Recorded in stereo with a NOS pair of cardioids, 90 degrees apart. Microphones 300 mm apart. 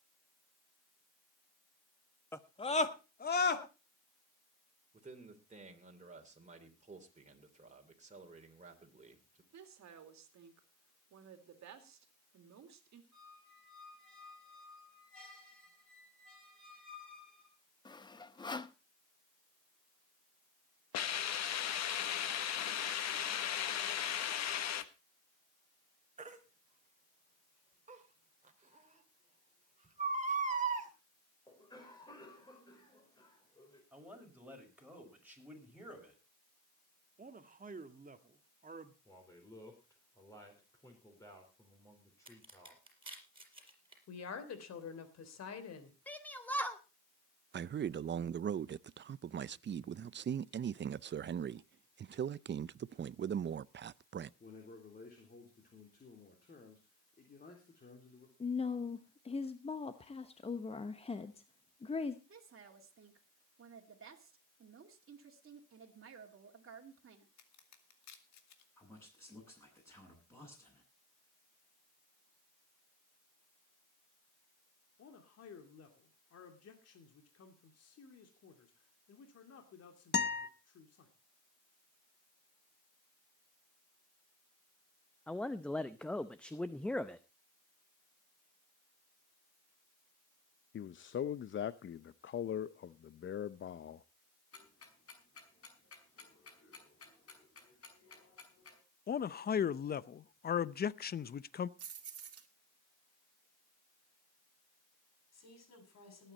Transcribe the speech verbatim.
Ah! Ah! Within the thing under us, a mighty pulse began to throb, accelerating rapidly. To this, I always think, one of the best and most... In- I wanted to let it go, but she wouldn't hear of it. On a higher level, our... While they looked, a light twinkled out from among the treetops. We are the children of Poseidon. Leave me alone! I hurried along the road at the top of my speed without seeing anything of Sir Henry, until I came to the point where the moor path branched. Whenever a relation holds between two or more terms, it unites the terms into a... No, his ball passed over our heads, grazed... This, I always think, one of the best and most interesting and admirable of garden plants. How much this looks like the town of Boston. On a higher level are objections which come from serious quarters and which are not without sympathy with true science. I wanted to let it go, but she wouldn't hear of it. He was so exactly the color of the bare bough. On a higher level are objections which come... Season and fry some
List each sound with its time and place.
2.3 s a scream: 10° left, 1.3 m; by 3.6 s 35° left, 3 m
4.9 s a man speaking: 25° right, 3 m
9.5 s a woman speaking: 70° right, 2.5 m
13.1 s a squeak: straight ahead, 6 m
17.9 s sawing: 15° left, 0.7 m
20.9 s a hiss: 65° left, 1.3 m
26.2 s a baby crying: 25° right, 2.5 m
31.5 s a cough: 15° left, 5 m
33.9 s a man speaking: 5° right, 6 m
37.2 s a man speaking: 30° right, 1.8 m
39.0 s a man speaking: 10° left, 4.5 m
42.2 s a crack: 15° right, 5 m
44.1 s a woman speaking: 60° left, 3.5 m
46.1 s a shout: 5° left, 2.5 m
47.5 s a man speaking: 40° right, 0.5 m
54.4 s a man speaking: 30° left, 3.5 m
58.4 s a woman speaking: 20° left, 1.0 m
62.2 s a woman speaking: 45° right, 2.5 m
67.4 s a crack: 65° left, 2.5 m
68.8 s a man speaking: 10° left, 10 m
75.0 s a man speaking: 55° left, 2.5 m
80.1 s a guitar: 35° left, 1.1 m
85.3 s a man speaking: 5° left, 0.7 m
90.7 s a man speaking: 40° left, 0.7 m
94.5 s ticking: 50° left, 5.5 m
99.1 s a man speaking: 30° left, 0.6 m
101.8 s keys jangling: 55° right, 2 m
105.3 s a woman speaking: 60° left, 7.5 m